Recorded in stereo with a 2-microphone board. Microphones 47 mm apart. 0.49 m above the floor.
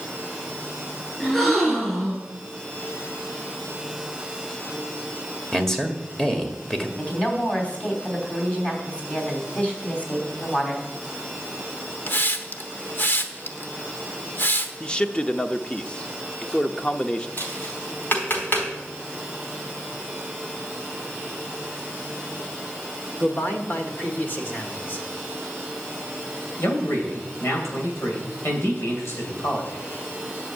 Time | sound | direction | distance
1.2 | a gasp | 10° left (ahead or behind) | 6.5 m
5.5 | a man speaking | 10° left (ahead or behind) | 1.8 m
7.0 | a woman speaking | 25° left (ahead or behind) | 3.5 m
12.1 | a hiss | 45° left (ahead or behind) | 1.0 m
14.8 | a man speaking | 20° left (ahead or behind) | 0.7 m
17.4 | tapping | 50° left (ahead or behind) | 4.5 m
23.2 | a man speaking | 45° left (ahead or behind) | 1.8 m
26.6 | a man speaking | 65° left (ahead or behind) | 3 m